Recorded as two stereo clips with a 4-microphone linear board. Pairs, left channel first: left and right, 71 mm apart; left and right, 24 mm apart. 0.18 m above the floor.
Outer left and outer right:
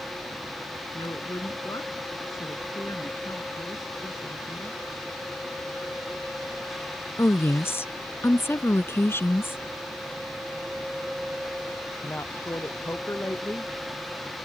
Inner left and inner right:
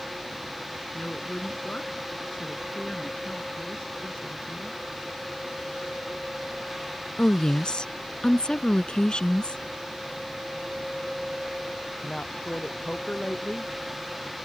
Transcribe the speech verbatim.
No, it wouldn't work. But it's clear on the calculus. Oh yes, on several occasions. Not good at poker lately?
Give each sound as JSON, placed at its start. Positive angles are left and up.
{"t": 0.9, "sound": "a woman speaking", "side_deg": 50}
{"t": 7.2, "sound": "a woman speaking", "side_deg": 35}
{"t": 12.0, "sound": "a man speaking", "side_deg": 35}